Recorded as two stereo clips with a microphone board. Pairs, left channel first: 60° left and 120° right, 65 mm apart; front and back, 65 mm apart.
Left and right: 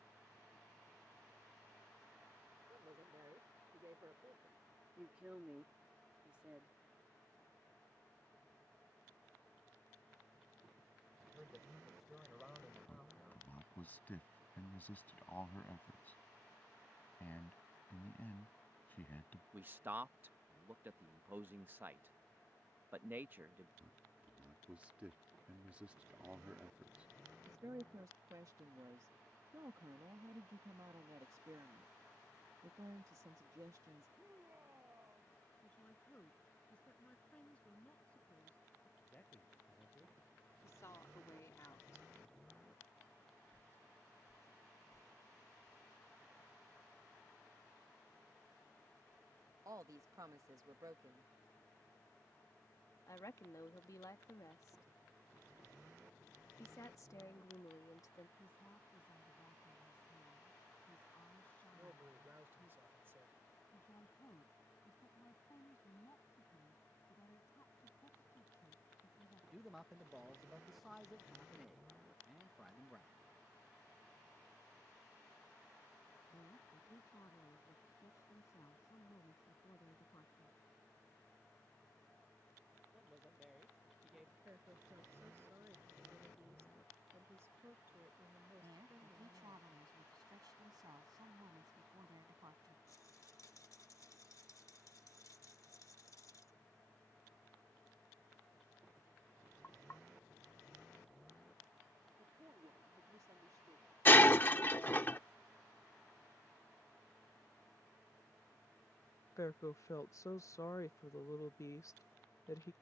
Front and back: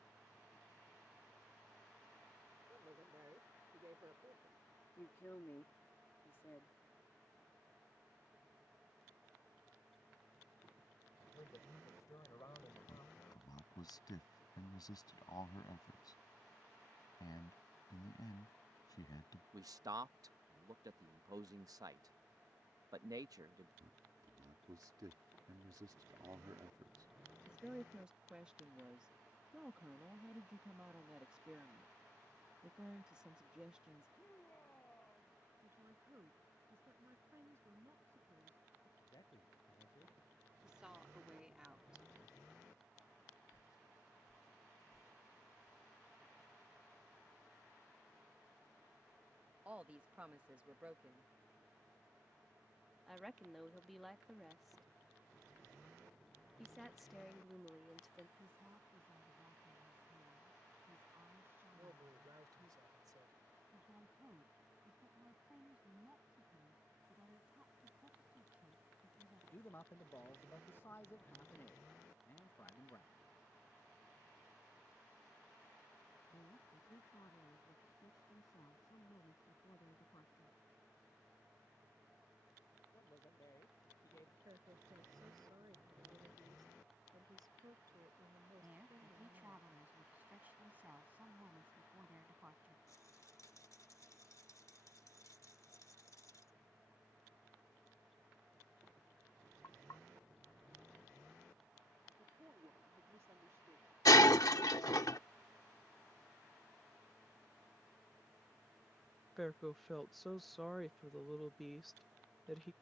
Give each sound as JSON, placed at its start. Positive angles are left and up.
{"t": 2.7, "sound": "a woman speaking", "azimuth_deg": -130}
{"t": 5.0, "sound": "a woman speaking", "azimuth_deg": -50}
{"t": 11.2, "sound": "a man speaking", "azimuth_deg": -30}
{"t": 12.9, "sound": "a man speaking", "azimuth_deg": -5}
{"t": 19.5, "sound": "a man speaking", "azimuth_deg": 180}
{"t": 23.8, "sound": "a man speaking", "azimuth_deg": 170}
{"t": 27.5, "sound": "a woman speaking", "azimuth_deg": -105}
{"t": 34.2, "sound": "a shout", "azimuth_deg": -65}
{"t": 35.6, "sound": "a woman speaking", "azimuth_deg": 130}
{"t": 39.0, "sound": "a man speaking", "azimuth_deg": -10}
{"t": 40.6, "sound": "a woman speaking", "azimuth_deg": 105}
{"t": 43.5, "sound": "footsteps", "azimuth_deg": 0}
{"t": 49.6, "sound": "a woman speaking", "azimuth_deg": -115}
{"t": 53.1, "sound": "a woman speaking", "azimuth_deg": 90}
{"t": 58.4, "sound": "a woman speaking", "azimuth_deg": 125}
{"t": 61.8, "sound": "a man speaking", "azimuth_deg": -175}
{"t": 63.7, "sound": "a woman speaking", "azimuth_deg": 110}
{"t": 69.5, "sound": "a man speaking", "azimuth_deg": -35}
{"t": 76.3, "sound": "a woman speaking", "azimuth_deg": 20}
{"t": 82.9, "sound": "a woman speaking", "azimuth_deg": -35}
{"t": 84.5, "sound": "a woman speaking", "azimuth_deg": -170}
{"t": 88.6, "sound": "a woman speaking", "azimuth_deg": -115}
{"t": 92.9, "sound": "a rattle", "azimuth_deg": 30}
{"t": 99.6, "sound": "knocking", "azimuth_deg": 10}
{"t": 102.2, "sound": "a woman speaking", "azimuth_deg": -135}
{"t": 104.0, "sound": "breaking glass", "azimuth_deg": 5}
{"t": 109.4, "sound": "a woman speaking", "azimuth_deg": 90}